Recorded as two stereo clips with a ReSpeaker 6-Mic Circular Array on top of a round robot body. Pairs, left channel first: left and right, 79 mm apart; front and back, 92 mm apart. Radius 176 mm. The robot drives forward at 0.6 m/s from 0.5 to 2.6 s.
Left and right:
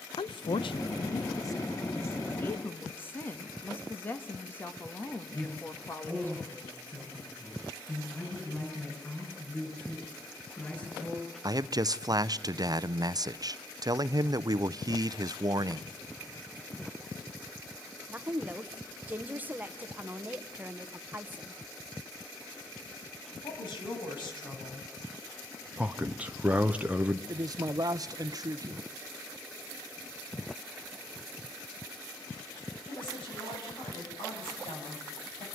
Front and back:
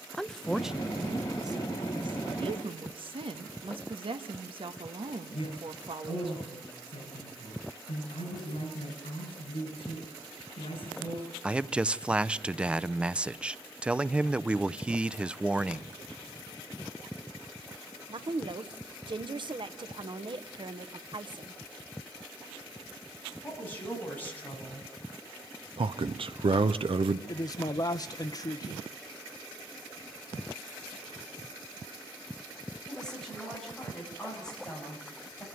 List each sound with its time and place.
0.2 s a woman speaking: 85° left, 0.6 m; by 6.3 s 155° left, 1.3 m
5.3 s a man speaking: 15° left, 8.5 m
11.4 s a man speaking: 105° right, 0.7 m
18.1 s a woman speaking: 155° right, 1.2 m
23.4 s a woman speaking: 70° left, 6.5 m
25.8 s a man speaking: 165° right, 0.8 m
27.3 s a man speaking: 45° right, 0.6 m
32.9 s a woman speaking: 85° left, 6.5 m